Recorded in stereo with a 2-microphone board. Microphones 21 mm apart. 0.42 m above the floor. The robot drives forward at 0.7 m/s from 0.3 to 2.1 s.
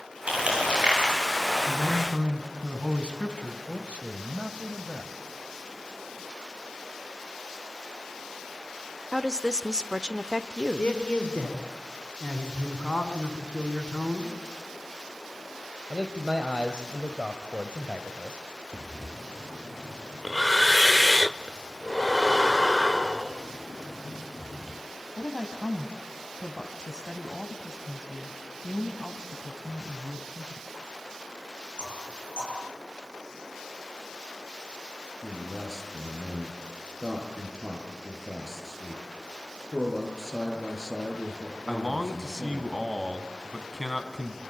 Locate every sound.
0.3 s crushing: 55° right (ahead or behind), 8.5 m; by 1.1 s 50° right (ahead or behind), 9 m
1.7 s a man speaking: 45° right (ahead or behind), 4 m; by 3.6 s 50° right (ahead or behind), 4 m
3.7 s a man speaking: 60° right (ahead or behind), 2.5 m
9.1 s a woman speaking: 25° right (ahead or behind), 0.8 m
10.8 s a man speaking: 70° left (ahead or behind), 4 m
15.9 s a man speaking: 40° right (ahead or behind), 1.7 m
18.7 s breathing: 5° right (ahead or behind), 0.8 m
25.2 s a woman speaking: 30° left (ahead or behind), 2.5 m
31.8 s knocking: 40° right (ahead or behind), 8 m
35.2 s a man speaking: 5° left (ahead or behind), 7.5 m
41.7 s a man speaking: 5° left (ahead or behind), 3 m